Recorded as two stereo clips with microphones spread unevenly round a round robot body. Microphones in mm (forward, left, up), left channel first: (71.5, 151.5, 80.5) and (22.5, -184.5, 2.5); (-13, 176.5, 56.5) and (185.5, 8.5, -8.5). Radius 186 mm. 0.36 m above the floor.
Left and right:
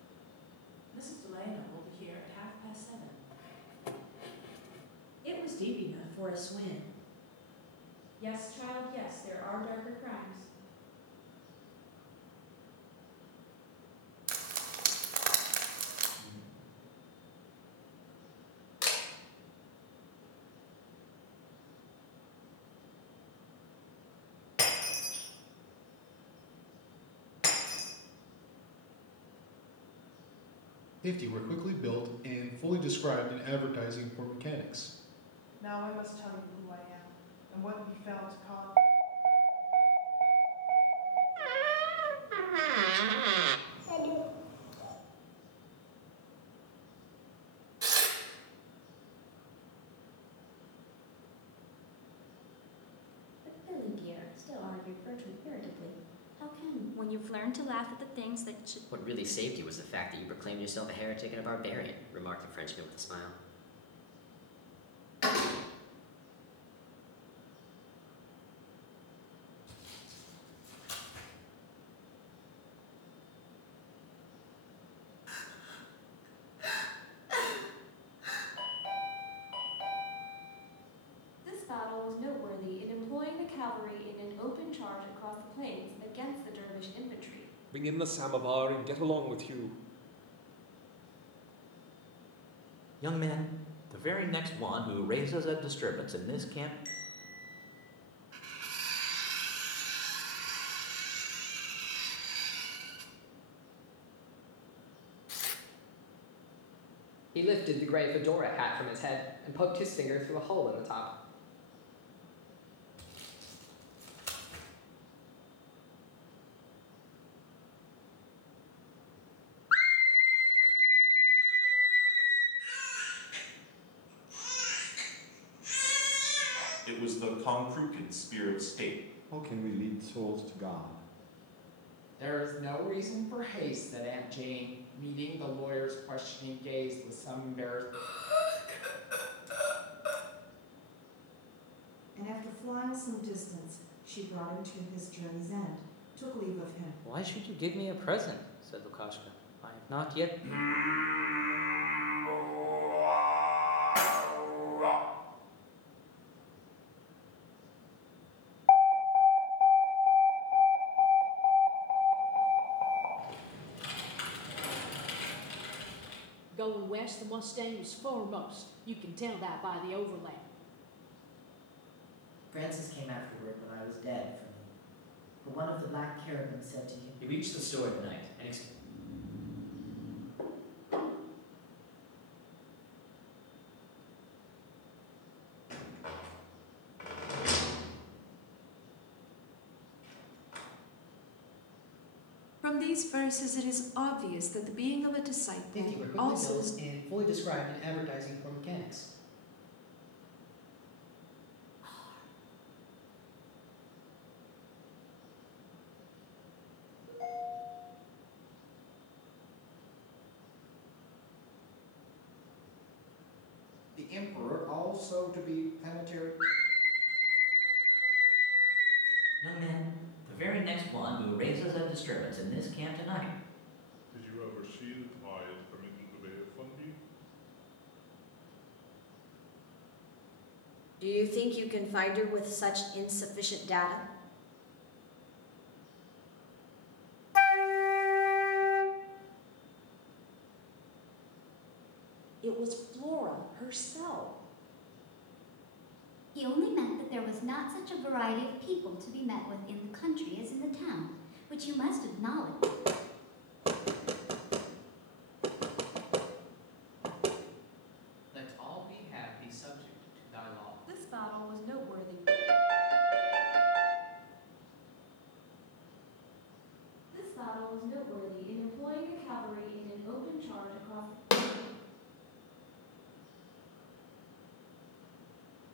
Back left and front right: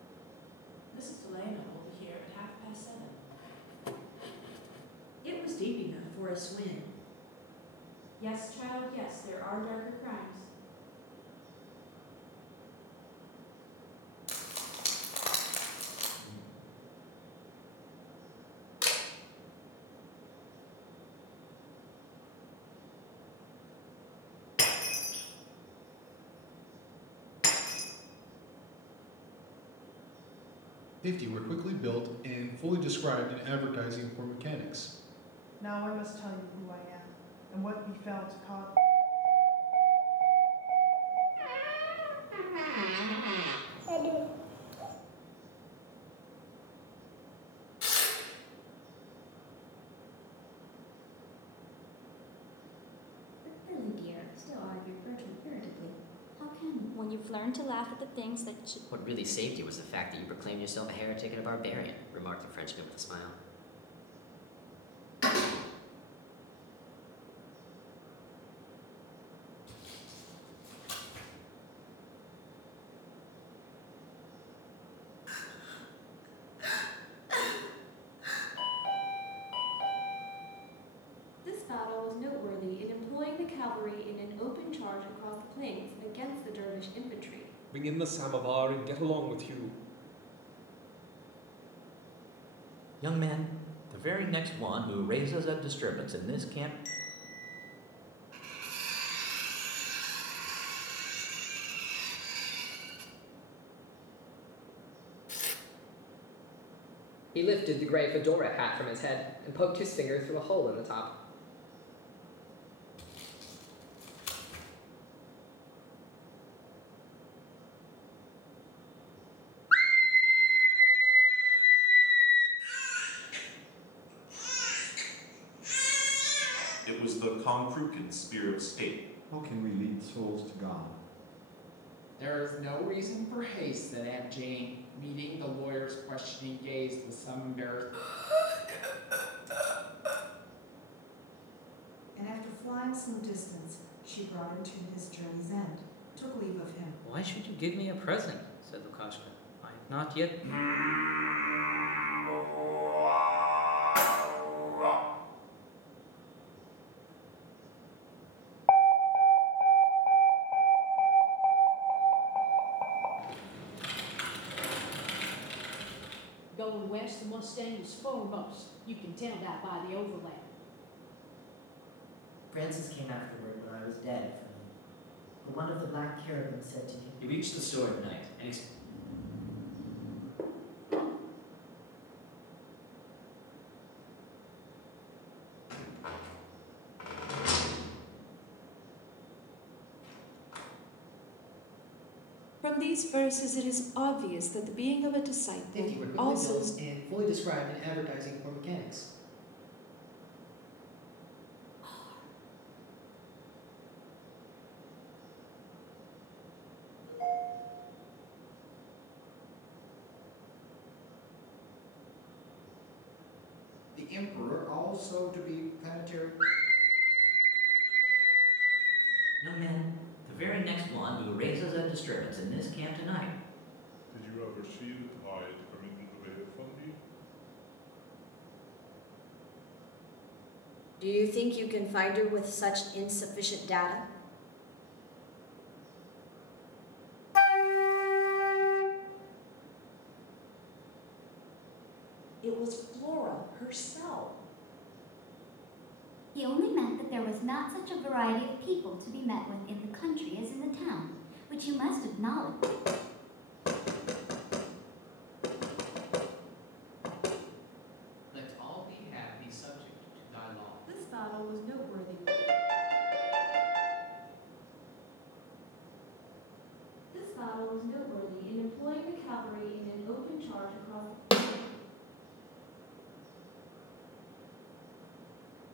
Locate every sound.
0.9 s a woman speaking: 130° left, 6 m
3.3 s cutlery clinking: 95° left, 1.2 m
5.2 s a woman speaking: 95° left, 5.5 m
8.2 s a woman speaking: 155° left, 1.9 m
14.3 s frying: 140° right, 1.4 m
16.2 s breathing: 125° left, 5.5 m
18.8 s a camera shutter: 100° left, 2.5 m
24.6 s breaking glass: 95° left, 5 m
31.0 s a man speaking: 5° left, 1.9 m
35.6 s a woman speaking: 60° left, 3 m
38.8 s an alarm: 75° right, 1.3 m
41.4 s a squeak: 95° right, 0.6 m
43.7 s a child speaking: 35° left, 1.9 m
47.8 s tearing paper: 170° right, 1.4 m
53.5 s a woman speaking: 105° left, 4 m
57.0 s a woman speaking: 55° left, 1.0 m
58.9 s a man speaking: 140° left, 1.4 m
65.2 s a door slam: 100° left, 6 m
69.7 s sawing: 130° left, 7 m
75.3 s crying: 90° left, 2.5 m
78.6 s a chime: 125° left, 2 m
81.5 s a woman speaking: 80° left, 3.5 m
87.7 s a man speaking: 55° right, 1.1 m
93.0 s a man speaking: 10° right, 1.5 m
96.8 s a bell: 125° left, 3 m
98.3 s cutlery clinking: 55° right, 1.3 m
105.3 s tearing paper: 70° left, 0.9 m
107.3 s a man speaking: 85° left, 1.2 m
113.0 s sawing: 175° left, 1.8 m
119.7 s a scream: 35° left, 1.7 m
122.6 s a baby crying: 135° left, 7 m
126.9 s a man speaking: 115° left, 2.5 m
129.3 s a man speaking: 30° right, 1.7 m
132.2 s a woman speaking: 80° left, 4 m
137.9 s breathing: 30° left, 2.5 m
142.2 s a woman speaking: 155° left, 4 m
147.1 s a man speaking: 175° left, 1.0 m
150.4 s singing: 125° left, 3.5 m
153.9 s keys jangling: 120° left, 3 m
158.7 s an alarm: 40° left, 1.9 m
163.2 s typing on a keyboard: 55° left, 3.5 m
166.5 s a woman speaking: 140° right, 0.9 m
172.5 s a man speaking: 130° left, 3.5 m
177.2 s a man speaking: 135° left, 5.5 m
178.7 s snoring: 130° left, 3.5 m
180.4 s dishes clattering: 50° left, 4.5 m
185.7 s a rattle: 160° left, 1.9 m
192.6 s a woman speaking: 70° left, 1.3 m
195.7 s a man speaking: 5° left, 2 m
201.8 s whispering: 65° left, 3.5 m
207.1 s a ringtone: 135° left, 5 m
214.0 s a man speaking: 100° left, 4 m
216.4 s a scream: 25° left, 2 m
219.4 s a man speaking: 90° left, 5 m
224.1 s a man speaking: 85° left, 1.8 m
231.0 s a woman speaking: 125° left, 1.2 m
237.3 s a flute: 130° left, 0.9 m
242.4 s a woman speaking: 160° right, 1.2 m
246.3 s a woman speaking: 50° left, 3.5 m
252.6 s knocking: 155° right, 0.8 m
258.3 s a man speaking: 95° left, 4 m
260.9 s a woman speaking: 60° right, 2 m
262.3 s a piano: 50° right, 1.2 m
267.1 s a woman speaking: 125° left, 5 m
271.3 s a snare drum: 60° left, 2 m